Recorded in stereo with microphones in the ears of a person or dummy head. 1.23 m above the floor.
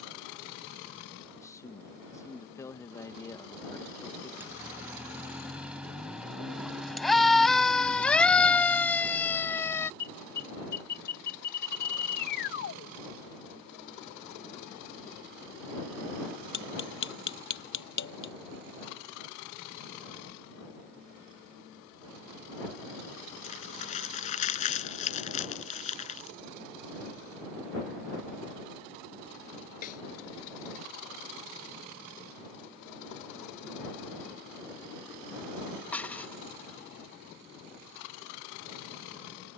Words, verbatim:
Soon seemed to fill his idea of the artist's vocation with perplexity.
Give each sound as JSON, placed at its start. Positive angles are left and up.
{"t": 1.4, "sound": "a man speaking", "side_deg": 20}
{"t": 4.4, "sound": "a siren", "side_deg": -15}
{"t": 10.0, "sound": "an alarm", "side_deg": 55}
{"t": 16.5, "sound": "tapping", "side_deg": 60}
{"t": 23.4, "sound": "crumpling", "side_deg": 40}
{"t": 29.8, "sound": "a snare drum", "side_deg": 50}
{"t": 35.9, "sound": "dishes clattering", "side_deg": 10}